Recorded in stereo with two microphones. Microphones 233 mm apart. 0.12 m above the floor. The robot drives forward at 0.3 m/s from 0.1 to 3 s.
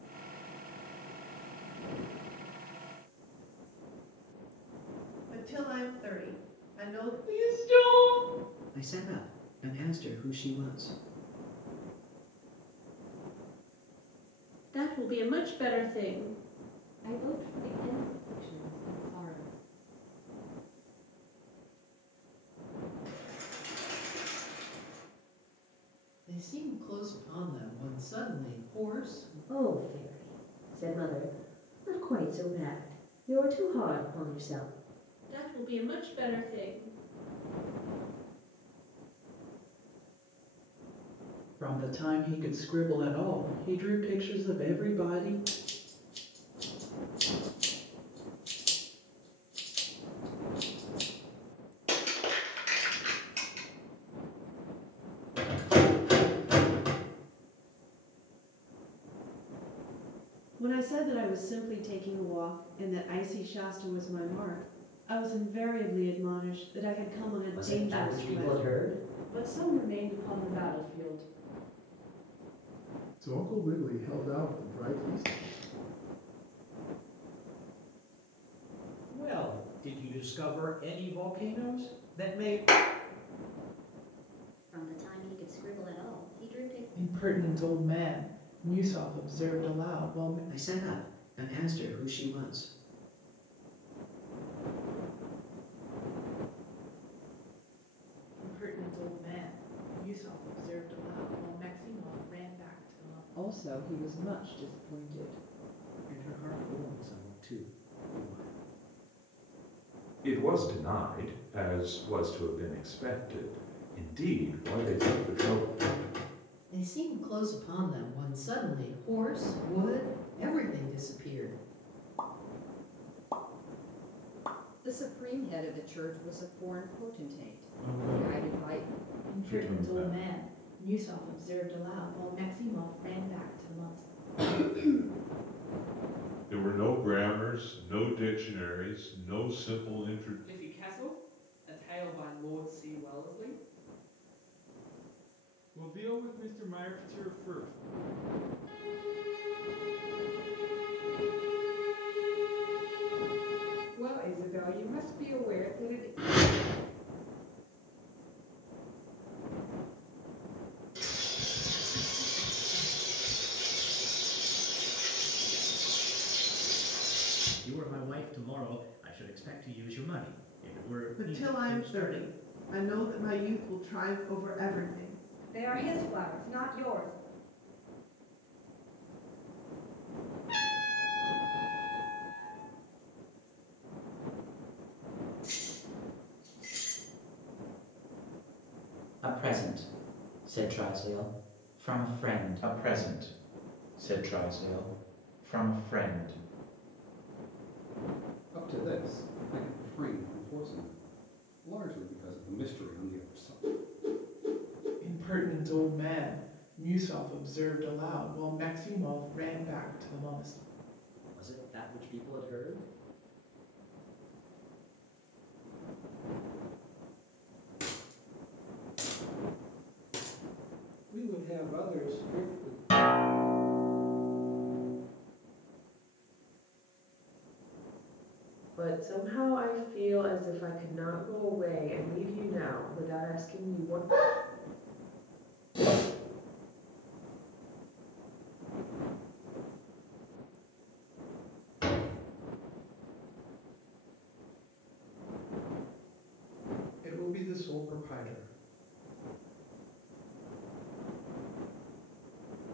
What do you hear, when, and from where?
5.3 s a woman speaking: 5° left (ahead or behind), 1.9 m
7.3 s crying: 30° left (ahead or behind), 1.3 m
8.7 s a man speaking: 20° left (ahead or behind), 1.1 m
14.7 s a woman speaking: 15° left (ahead or behind), 1.1 m
17.0 s a woman speaking: 20° left (ahead or behind), 1.3 m
23.1 s a bird: 55° right (ahead or behind), 1.7 m
26.3 s a woman speaking: 20° left (ahead or behind), 1.4 m
29.5 s a woman speaking: 15° right (ahead or behind), 1.6 m
35.3 s a woman speaking: 20° right (ahead or behind), 1.4 m
41.6 s a woman speaking: 10° right (ahead or behind), 1.3 m
45.5 s scissors: 25° left (ahead or behind), 1.6 m
51.9 s crushing: 30° right (ahead or behind), 1.3 m
55.4 s a rattle: 5° right (ahead or behind), 1.5 m
60.6 s a woman speaking: 35° right (ahead or behind), 1.7 m
67.5 s a man speaking: 20° left (ahead or behind), 1.7 m
69.3 s a woman speaking: 15° left (ahead or behind), 1.1 m
73.2 s a man speaking: 15° left (ahead or behind), 1.2 m
75.2 s a crack: 5° left (ahead or behind), 0.5 m
79.1 s a man speaking: 15° left (ahead or behind), 1.3 m
82.7 s a clap: 60° left (ahead or behind), 1.6 m
84.7 s a woman speaking: centre (ahead or behind), 1.0 m
87.0 s a woman speaking: 20° right (ahead or behind), 1.2 m
90.5 s a man speaking: 15° right (ahead or behind), 1.5 m
98.3 s a woman speaking: 5° left (ahead or behind), 1.4 m
103.3 s a woman speaking: 20° left (ahead or behind), 1.2 m
106.1 s a man speaking: 40° right (ahead or behind), 1.7 m
110.2 s a man speaking: centre (ahead or behind), 1.5 m
114.7 s a rattle: 40° left (ahead or behind), 1.5 m
116.7 s a woman speaking: 25° left (ahead or behind), 1.9 m
122.2 s a pop: 15° left (ahead or behind), 0.5 m
124.8 s a woman speaking: 25° left (ahead or behind), 1.1 m
127.8 s a man speaking: 25° right (ahead or behind), 1.3 m
129.3 s a woman speaking: 55° right (ahead or behind), 1.8 m
134.4 s a cough: 5° left (ahead or behind), 1.1 m
136.5 s a man speaking: 15° left (ahead or behind), 1.9 m
140.4 s a woman speaking: 30° left (ahead or behind), 1.6 m
145.8 s a man speaking: 10° right (ahead or behind), 1.3 m
148.7 s a violin: 20° left (ahead or behind), 0.6 m
154.0 s a woman speaking: 25° right (ahead or behind), 1.4 m
156.2 s a whoosh: 5° right (ahead or behind), 1.1 m
160.9 s a bird: 60° right (ahead or behind), 0.8 m
167.7 s a man speaking: 5° right (ahead or behind), 1.2 m
171.2 s a woman speaking: 15° left (ahead or behind), 1.6 m
175.5 s a woman speaking: 40° left (ahead or behind), 1.8 m
180.5 s a trumpet: 60° left (ahead or behind), 0.5 m
185.4 s keys jangling: 45° left (ahead or behind), 1.3 m
189.2 s a man speaking: 25° right (ahead or behind), 1.1 m
192.6 s a man speaking: 40° left (ahead or behind), 1.5 m
198.5 s a man speaking: 25° left (ahead or behind), 1.2 m
203.6 s a whoosh: 25° right (ahead or behind), 0.8 m
205.0 s a woman speaking: 35° left (ahead or behind), 1.9 m
211.3 s a man speaking: 30° right (ahead or behind), 1.5 m
217.8 s a dropped coin: 35° left (ahead or behind), 0.7 m
221.1 s a man speaking: 40° right (ahead or behind), 2.0 m
222.9 s a guitar: 30° left (ahead or behind), 0.8 m
228.8 s a woman speaking: 5° left (ahead or behind), 1.0 m
234.1 s a dog barking: 55° right (ahead or behind), 1.5 m
235.8 s a whoosh: 20° left (ahead or behind), 0.5 m
241.8 s a door slam: 20° left (ahead or behind), 1.1 m
247.0 s a man speaking: 35° left (ahead or behind), 1.5 m